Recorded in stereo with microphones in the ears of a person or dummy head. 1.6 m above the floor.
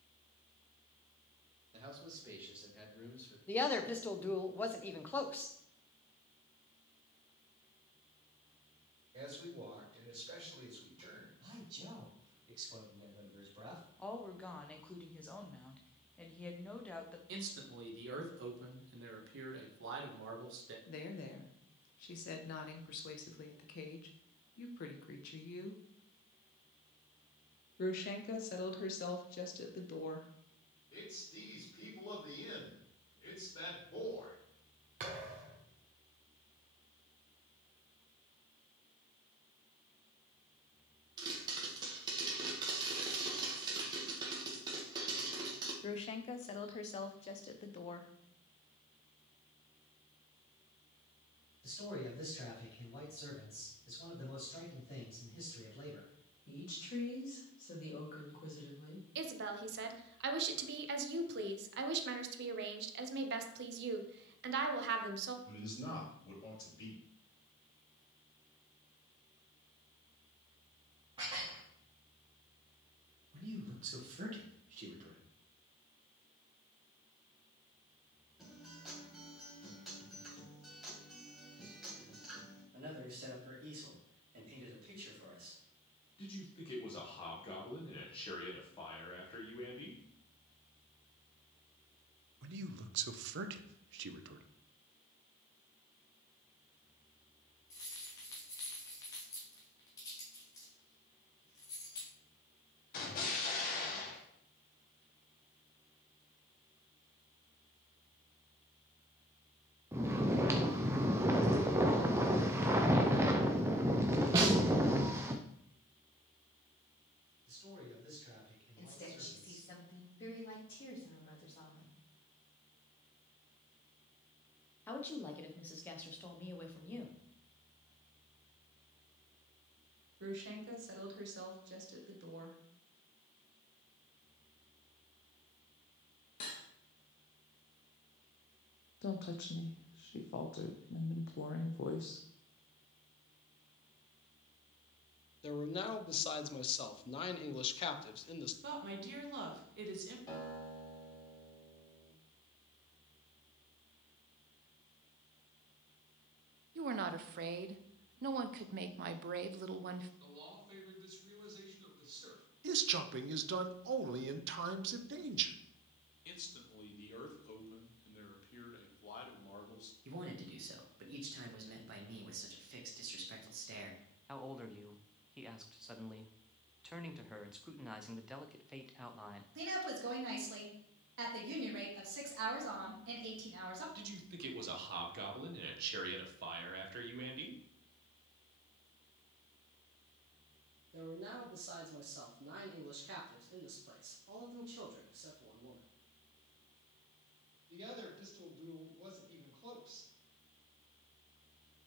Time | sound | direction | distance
1.7 | a man speaking | 40° right (ahead or behind) | 2 m
3.5 | a woman speaking | 15° left (ahead or behind) | 0.8 m
9.1 | a man speaking | 35° right (ahead or behind) | 3.5 m
11.4 | a man speaking | 30° right (ahead or behind) | 3.5 m
14.0 | a woman speaking | 5° left (ahead or behind) | 0.9 m
17.3 | a man speaking | 70° right (ahead or behind) | 1.3 m
20.9 | a woman speaking | 45° left (ahead or behind) | 0.8 m
27.8 | a woman speaking | 55° left (ahead or behind) | 0.7 m
30.9 | a man speaking | 35° left (ahead or behind) | 3.5 m
35.0 | a thud | 35° right (ahead or behind) | 1.4 m
41.2 | a pop | 25° right (ahead or behind) | 1.5 m
45.8 | a woman speaking | 35° left (ahead or behind) | 0.7 m
51.6 | a man speaking | 30° left (ahead or behind) | 4 m
56.5 | a woman speaking | 45° left (ahead or behind) | 2.5 m
59.1 | a woman speaking | 65° right (ahead or behind) | 1.1 m
65.5 | a man speaking | 25° left (ahead or behind) | 3.5 m
71.2 | dishes clattering | 25° right (ahead or behind) | 1.9 m
73.3 | a man speaking | 50° right (ahead or behind) | 1.7 m
78.4 | a guitar | centre (ahead or behind) | 2.5 m
82.7 | a man speaking | 45° right (ahead or behind) | 3 m
86.2 | a man speaking | 30° left (ahead or behind) | 1.3 m
92.4 | a man speaking | 70° right (ahead or behind) | 0.7 m
97.7 | keys jangling | 20° left (ahead or behind) | 1.2 m
102.9 | an explosion | 55° left (ahead or behind) | 2 m
109.9 | snoring | 15° right (ahead or behind) | 0.5 m
114.3 | a snare drum | 20° right (ahead or behind) | 0.8 m
117.5 | a man speaking | 40° right (ahead or behind) | 4 m
118.8 | a woman speaking | 35° left (ahead or behind) | 2.5 m
124.9 | a woman speaking | 15° left (ahead or behind) | 0.9 m
130.2 | a woman speaking | 60° right (ahead or behind) | 1.4 m
136.4 | cutlery clinking | 35° left (ahead or behind) | 1.0 m
139.0 | a woman speaking | 55° left (ahead or behind) | 0.6 m
145.4 | a man speaking | 35° left (ahead or behind) | 0.7 m
148.6 | a woman speaking | 65° right (ahead or behind) | 1.6 m
150.3 | a guitar | 25° left (ahead or behind) | 3 m
156.8 | a woman speaking | 55° right (ahead or behind) | 0.6 m
160.2 | a man speaking | 25° right (ahead or behind) | 4 m
162.6 | a man speaking | 70° right (ahead or behind) | 0.7 m
166.2 | a man speaking | 50° left (ahead or behind) | 1.5 m
170.1 | a man speaking | 55° right (ahead or behind) | 1.3 m
174.3 | a man speaking | centre (ahead or behind) | 0.5 m
179.6 | a woman speaking | 70° right (ahead or behind) | 2.0 m
183.9 | a man speaking | 60° right (ahead or behind) | 1.3 m
190.9 | a man speaking | 55° right (ahead or behind) | 0.9 m
197.7 | a woman speaking | 30° right (ahead or behind) | 3 m